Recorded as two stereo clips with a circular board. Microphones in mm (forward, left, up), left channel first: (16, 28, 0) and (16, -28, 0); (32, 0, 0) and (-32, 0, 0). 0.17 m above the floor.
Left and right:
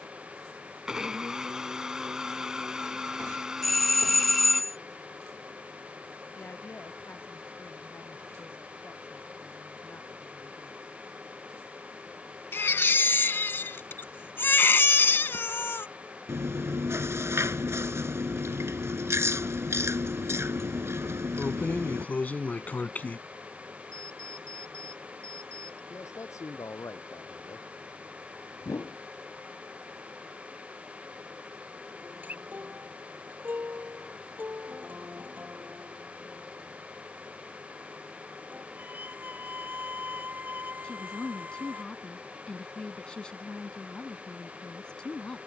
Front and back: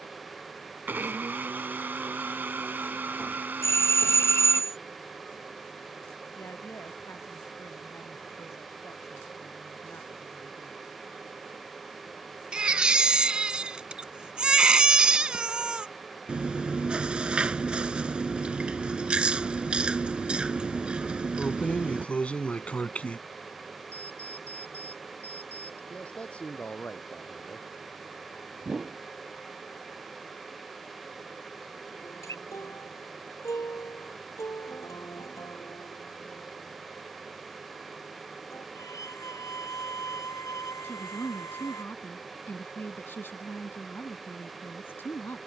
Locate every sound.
0.9 s a blender: 160° right
3.6 s a doorbell: 5° left
6.3 s a woman speaking: 45° left
12.5 s a baby crying: 110° left
16.3 s chewing: 110° right
21.4 s keys jangling: 55° left
23.9 s an alarm clock: 65° right
25.9 s a man speaking: 70° left
28.6 s a whoosh: 105° left
32.0 s a guitar: 35° right
38.8 s a violin: 30° right
40.8 s a woman speaking: 25° left